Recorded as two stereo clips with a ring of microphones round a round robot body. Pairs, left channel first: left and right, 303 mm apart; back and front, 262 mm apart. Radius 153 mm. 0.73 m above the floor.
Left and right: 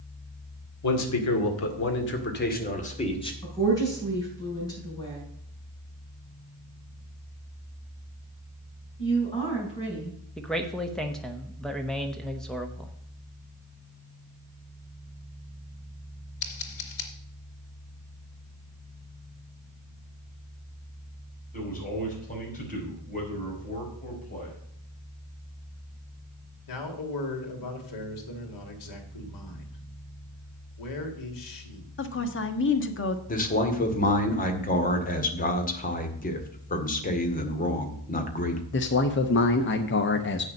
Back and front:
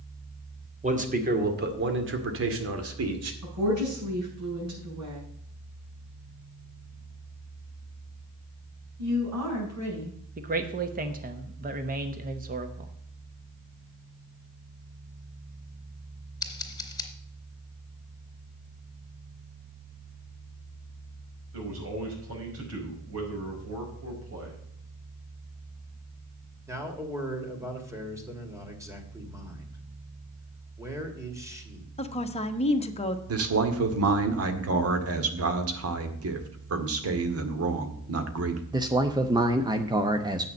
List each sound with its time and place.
0.8 s a man speaking: 60° left, 2 m; by 3.3 s 15° left, 2 m
3.4 s a woman speaking: 10° left, 7 m
9.0 s a woman speaking: 20° left, 6 m
10.4 s a man speaking: 5° left, 1.0 m
16.4 s scissors: 105° left, 2.5 m
21.5 s a man speaking: 25° left, 5.5 m
26.7 s a man speaking: 80° left, 2.5 m
32.0 s a woman speaking: 120° left, 1.3 m
33.3 s a man speaking: 25° left, 1.8 m
38.7 s a man speaking: 65° left, 0.8 m